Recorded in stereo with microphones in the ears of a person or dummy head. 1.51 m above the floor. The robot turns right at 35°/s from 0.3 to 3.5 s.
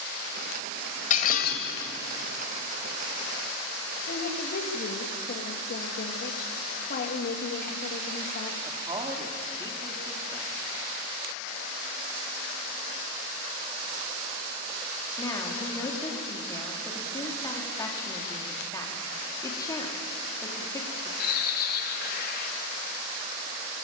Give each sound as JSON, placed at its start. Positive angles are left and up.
{"t": 1.1, "sound": "breaking glass", "side_deg": 40, "distance_m": 2.5}
{"t": 4.1, "sound": "a woman speaking", "side_deg": 50, "distance_m": 2.5}
{"t": 8.6, "sound": "a man speaking", "side_deg": -20, "distance_m": 3.0}
{"t": 15.2, "sound": "a woman speaking", "side_deg": 20, "distance_m": 2.5}
{"t": 21.2, "sound": "a bird", "side_deg": 50, "distance_m": 2.0}